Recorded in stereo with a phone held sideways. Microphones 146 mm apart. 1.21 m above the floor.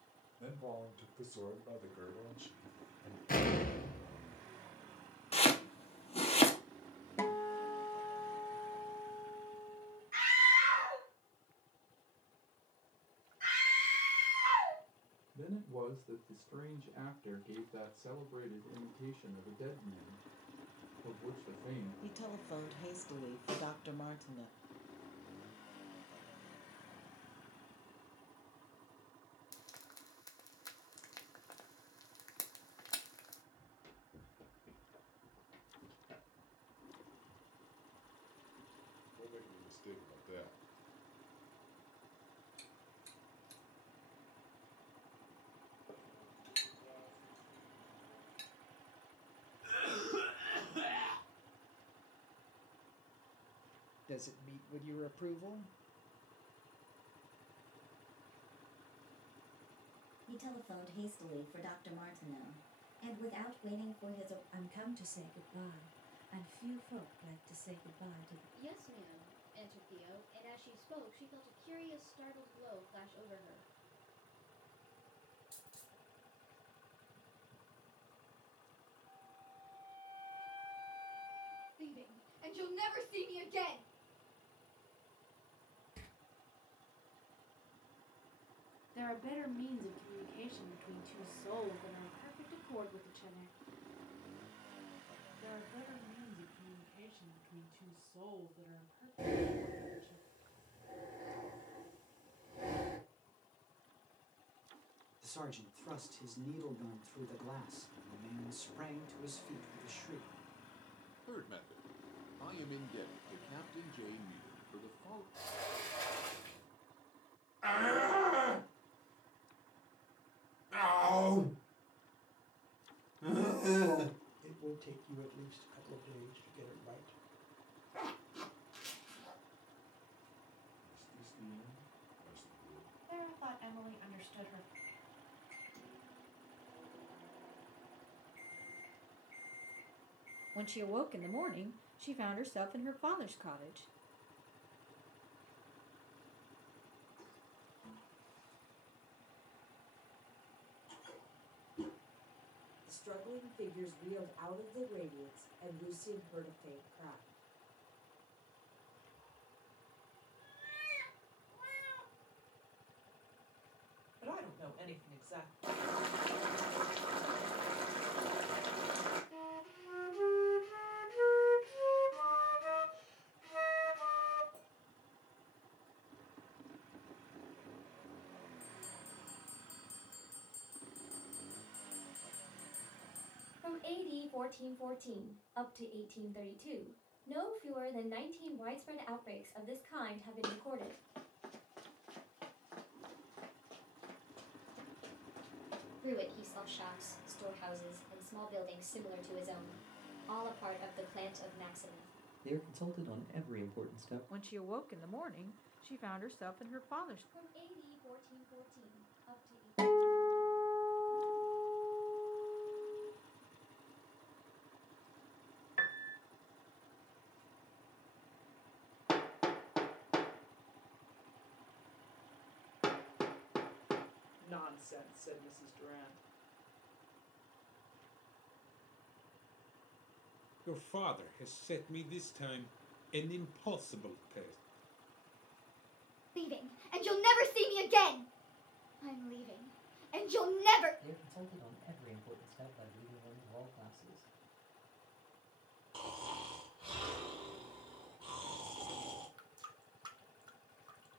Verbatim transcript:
Then Vaughn took the sword by the girdle and sheath, and then it was that the strange actor gave that celebrated imitation of a dead man, of which the fame... He telephoned hastily for Doctor Martineau. Don't make any mistake about that. Does it meet with your approval? He telephoned hastily for Doctor Martineau, and without waiting for his... I'm come to say goodbye, and few folk like to say goodbye to... Yes, ma'am, answered Theo, and as she spoke, she felt a curious, startled glow flash over her. Leaving, and you'll never see me again! There are better means of communication between two souls that are in perfect accord with each other. There are better means of communication between two souls that are in perfect accord with each other. The sergeant thrust his needle gun through the glass, and the man sprang to his feet with a shriek. Third method. I am indebted to Captain J. Meaden for the following... Ah! Ow! It will take you at least a couple of days to get it right. Is this the end? That's the good. Sarah thought Emily understood her. When she awoke in the morning, she found herself in her father's cottage. Struggling figures reeled out of the radiance, and Lucian heard a faint cry. But I don't know anything exactly. From A D fourteen fourteen up to eighteen thirty-two, no fewer than nineteen widespread outbreaks of this kind have been recorded. Through it he saw shops, storehouses, and small buildings similar to his own, all a part of the plant of Maximus. They are consulted on every important step. When she awoke in the morning, she found herself in her father's... From A D fourteen fourteen up to eighteen... Nonsense, said Missus Durant. Your father has set me this time an impossible test. Leaving, and you'll never see me again! I'm leaving, and you'll never... They're consulted on every important step by leading women of all classes.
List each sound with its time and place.
0.4 s a man speaking: 45° right (ahead or behind), 2.5 m; by 3.2 s 30° left (ahead or behind), 2.5 m
3.3 s an explosion: 75° left (ahead or behind), 0.6 m
5.3 s chopping: 45° left (ahead or behind), 0.6 m
7.2 s a guitar: 15° left (ahead or behind), 0.5 m
10.1 s a scream: 75° right (ahead or behind), 2.0 m
15.3 s a man speaking: 45° right (ahead or behind), 2.5 m
22.0 s a woman speaking: 45° left (ahead or behind), 0.6 m
23.5 s a snare drum: 50° right (ahead or behind), 3 m
29.5 s frying: 25° left (ahead or behind), 0.6 m
33.6 s running footsteps: 20° right (ahead or behind), 3 m; by 38.8 s 45° right (ahead or behind), 1.7 m
39.2 s a man speaking: 55° left (ahead or behind), 1.0 m
42.6 s chewing: 20° right (ahead or behind), 1.2 m
45.9 s a clink: 50° left (ahead or behind), 0.9 m
49.6 s a cough: 60° right (ahead or behind), 0.9 m
54.1 s a man speaking: 55° left (ahead or behind), 0.7 m
60.3 s a woman speaking: 50° left (ahead or behind), 1.5 m
64.5 s a woman speaking: 75° right (ahead or behind), 1.0 m
68.5 s a woman speaking: 85° right, 2 m
75.5 s a dropped coin: 40° right (ahead or behind), 3 m
79.1 s a flute: 35° right (ahead or behind), 0.7 m
81.8 s a shout: 40° right (ahead or behind), 2.5 m
86.0 s a door slam: 75° right (ahead or behind), 0.9 m
89.0 s a woman speaking: 70° left (ahead or behind), 1.1 m
95.4 s a woman speaking: 75° right (ahead or behind), 2.5 m
99.2 s breathing: 60° right (ahead or behind), 2.5 m
105.2 s a man speaking: centre (ahead or behind), 1.6 m
111.3 s a man speaking: 35° left (ahead or behind), 0.5 m
115.3 s a sliding door: 25° left (ahead or behind), 2 m
117.6 s a shout: centre (ahead or behind), 1.7 m
124.4 s a man speaking: 30° right (ahead or behind), 2 m
127.9 s a zipper: 5° left (ahead or behind), 1.2 m
130.8 s a man speaking: 25° left (ahead or behind), 1.9 m
133.1 s a woman speaking: 55° right (ahead or behind), 3 m
134.7 s a microwave: 20° right (ahead or behind), 0.7 m
140.6 s a woman speaking: 50° right (ahead or behind), 0.7 m
147.2 s a toilet flushing: 35° left (ahead or behind), 2.5 m
152.9 s a woman speaking: 45° right (ahead or behind), 3 m
159.1 s a cat meowing: 55° left (ahead or behind), 1.0 m
164.2 s a woman speaking: 45° right (ahead or behind), 3 m
165.6 s boiling: 40° right (ahead or behind), 0.9 m
169.3 s a flute: centre (ahead or behind), 1.1 m
174.5 s a clink: 35° left (ahead or behind), 1.7 m
178.6 s a bell: 20° left (ahead or behind), 0.9 m
183.6 s a woman speaking: 15° left (ahead or behind), 2 m
190.4 s running footsteps: 20° left (ahead or behind), 2 m; by 195.8 s 55° right (ahead or behind), 3 m
196.0 s a woman speaking: 50° right (ahead or behind), 2.5 m
202.4 s a man speaking: 60° right (ahead or behind), 0.9 m
204.3 s a woman speaking: 10° left (ahead or behind), 0.5 m
207.3 s a woman speaking: 35° right (ahead or behind), 2.5 m
209.8 s a guitar: 25° right (ahead or behind), 0.8 m
215.8 s a piano: 65° left (ahead or behind), 0.5 m
219.1 s hammering: 5° left (ahead or behind), 0.8 m
224.4 s a woman speaking: 60° left (ahead or behind), 1.2 m
230.7 s a man speaking: 55° left (ahead or behind), 0.6 m
236.4 s a shout: 10° left (ahead or behind), 1.0 m
241.0 s a man speaking: 40° right (ahead or behind), 3 m
245.9 s snoring: 35° right (ahead or behind), 1.2 m
249.4 s a running tap: 30° right (ahead or behind), 0.6 m